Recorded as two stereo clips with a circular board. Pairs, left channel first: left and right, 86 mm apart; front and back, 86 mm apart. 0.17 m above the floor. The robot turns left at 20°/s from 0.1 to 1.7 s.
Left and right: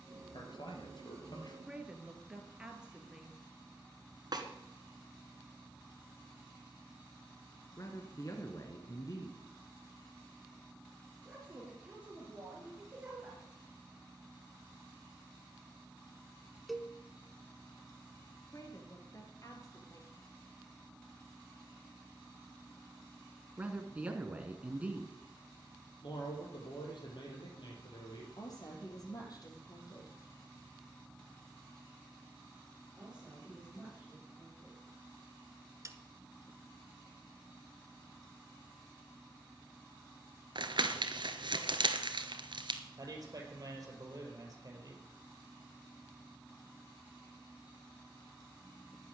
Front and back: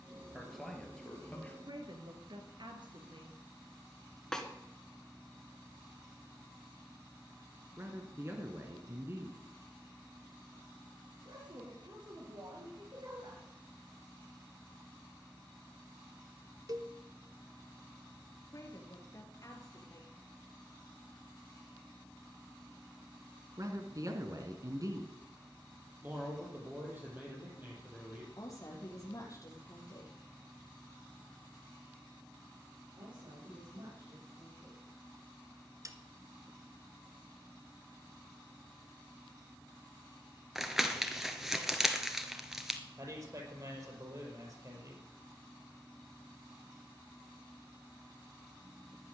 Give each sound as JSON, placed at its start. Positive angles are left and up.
{"t": 0.3, "sound": "a man speaking", "azimuth_deg": 90, "distance_m": 3.0}
{"t": 1.7, "sound": "a woman speaking", "azimuth_deg": -165, "distance_m": 2.5}
{"t": 4.3, "sound": "a snare drum", "azimuth_deg": -85, "distance_m": 1.8}
{"t": 7.8, "sound": "a man speaking", "azimuth_deg": 125, "distance_m": 1.7}
{"t": 11.2, "sound": "a woman speaking", "azimuth_deg": -160, "distance_m": 3.5}
{"t": 16.7, "sound": "a cowbell", "azimuth_deg": 180, "distance_m": 0.7}
{"t": 18.5, "sound": "a woman speaking", "azimuth_deg": 45, "distance_m": 3.0}
{"t": 23.6, "sound": "a man speaking", "azimuth_deg": -155, "distance_m": 1.4}
{"t": 26.0, "sound": "a man speaking", "azimuth_deg": 110, "distance_m": 6.0}
{"t": 28.4, "sound": "a woman speaking", "azimuth_deg": 50, "distance_m": 4.0}
{"t": 33.0, "sound": "a woman speaking", "azimuth_deg": -170, "distance_m": 7.5}
{"t": 35.9, "sound": "a snare drum", "azimuth_deg": -135, "distance_m": 1.1}
{"t": 40.5, "sound": "crumpling", "azimuth_deg": -95, "distance_m": 1.3}
{"t": 43.0, "sound": "a man speaking", "azimuth_deg": -135, "distance_m": 5.0}